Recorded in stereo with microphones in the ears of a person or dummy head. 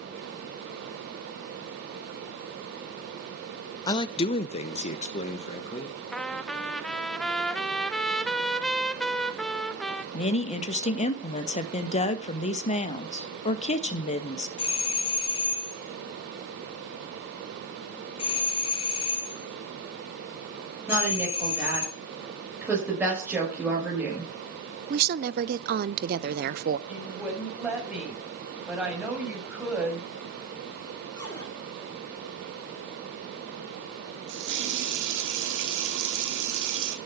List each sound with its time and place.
3.9 s a man speaking: 20° left (ahead or behind), 0.5 m; by 6.0 s 30° left (ahead or behind), 1.5 m
6.1 s a trumpet: centre (ahead or behind), 0.5 m
10.1 s a woman speaking: 30° left (ahead or behind), 1.0 m
14.6 s a doorbell: 25° left (ahead or behind), 1.3 m
20.9 s a woman speaking: 5° right (ahead or behind), 5 m
24.9 s a woman speaking: 50° right (ahead or behind), 0.7 m
26.9 s a woman speaking: 5° right (ahead or behind), 5.5 m
31.2 s a cupboard door: 15° left (ahead or behind), 4 m
34.3 s a running tap: 70° right (ahead or behind), 1.7 m